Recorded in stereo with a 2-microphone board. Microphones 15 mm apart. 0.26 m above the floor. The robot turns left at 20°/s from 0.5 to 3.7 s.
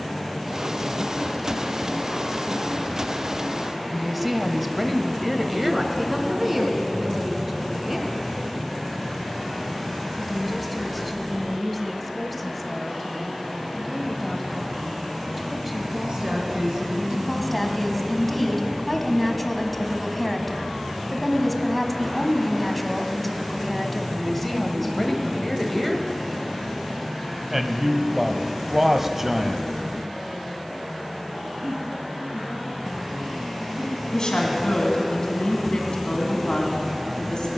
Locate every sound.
3.9 s a woman speaking: 10° right (ahead or behind), 0.9 m
5.6 s a woman speaking: 20° right (ahead or behind), 2.5 m
10.2 s a woman speaking: centre (ahead or behind), 1.3 m
15.9 s a woman speaking: 65° right (ahead or behind), 3.5 m
17.3 s a woman speaking: 5° left (ahead or behind), 1.6 m
24.1 s a woman speaking: 5° left (ahead or behind), 1.5 m
27.5 s a man speaking: 20° right (ahead or behind), 1.1 m
31.6 s laughter: 70° right (ahead or behind), 3 m
34.1 s a woman speaking: 55° left (ahead or behind), 2 m